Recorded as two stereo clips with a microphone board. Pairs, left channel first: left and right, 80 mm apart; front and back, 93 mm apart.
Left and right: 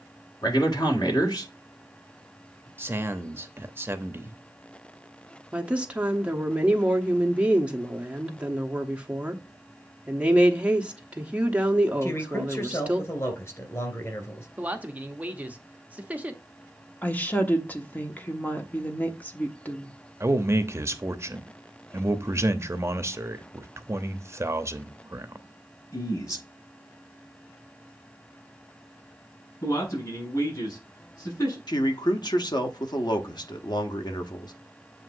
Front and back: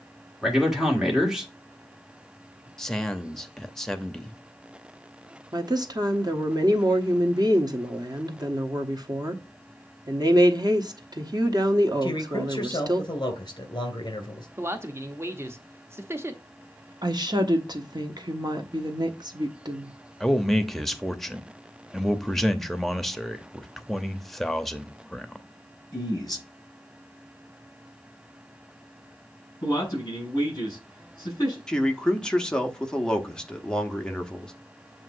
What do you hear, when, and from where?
0.4 s a man speaking: 95° left, 2 m
2.8 s a man speaking: 80° right, 0.7 m
5.5 s a woman speaking: 160° right, 1.0 m
12.0 s a man speaking: 40° left, 2.5 m
14.6 s a man speaking: 145° right, 0.9 m
17.0 s a woman speaking: 155° left, 1.1 m
20.2 s a man speaking: 85° right, 0.7 m
25.9 s a man speaking: 45° left, 5.5 m
29.6 s a man speaking: 50° left, 5.5 m
31.7 s a man speaking: 80° left, 1.0 m